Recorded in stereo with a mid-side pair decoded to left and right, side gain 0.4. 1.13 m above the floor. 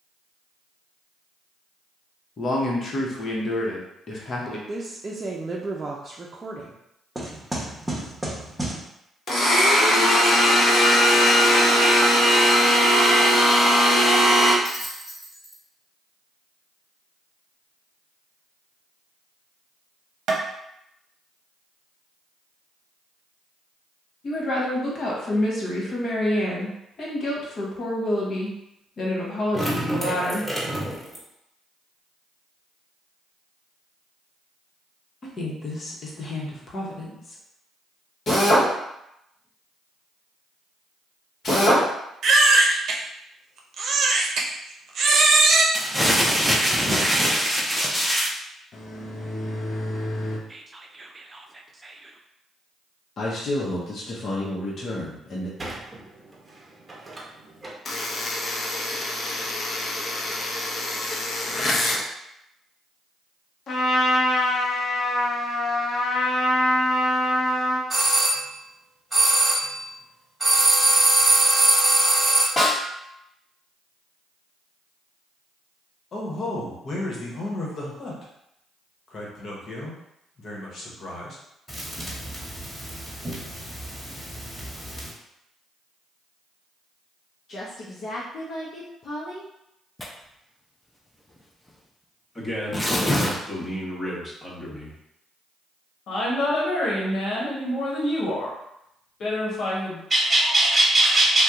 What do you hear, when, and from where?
2.4 s a man speaking: 50° left, 1.0 m
4.7 s a woman speaking: 30° right, 0.5 m
7.2 s knocking: 10° right, 1.1 m
9.3 s a blender: 55° left, 1.0 m
14.7 s a bell: 20° left, 1.6 m
20.3 s tapping: 70° right, 0.7 m
24.2 s a woman speaking: 55° left, 1.3 m
29.5 s dripping: straight ahead, 1.5 m
35.2 s a woman speaking: 50° left, 1.0 m
38.3 s a drill: 45° left, 1.2 m
42.2 s a baby crying: 60° right, 0.6 m
45.7 s crumpling: 5° left, 0.7 m
48.7 s a microwave: 60° left, 0.6 m
50.5 s whispering: 25° right, 0.6 m
53.2 s a man speaking: 55° left, 0.8 m
55.6 s a sliding door: 20° right, 0.8 m
57.9 s a buzzer: 50° left, 0.6 m
63.7 s a trumpet: 60° left, 0.7 m
67.9 s a doorbell: 15° right, 1.5 m
72.6 s a snare drum: 40° left, 1.6 m
76.1 s a man speaking: 55° left, 1.2 m
81.7 s a thud: 15° left, 1.6 m
87.5 s a woman speaking: 60° left, 0.7 m
90.0 s tearing paper: 15° left, 0.6 m
92.3 s a man speaking: 30° left, 1.3 m
96.1 s a woman speaking: 70° left, 1.1 m
100.1 s a bird: 25° right, 1.1 m